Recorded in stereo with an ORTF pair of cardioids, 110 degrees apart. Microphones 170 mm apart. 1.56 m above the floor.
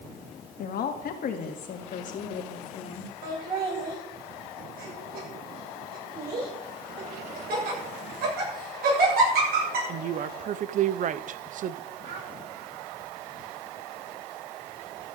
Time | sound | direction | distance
0.6 | a woman speaking | 65° left | 2.5 m
3.2 | laughter | 60° right | 7.5 m
9.9 | a woman speaking | 50° right | 0.8 m
12.0 | a child speaking | 50° right | 7.5 m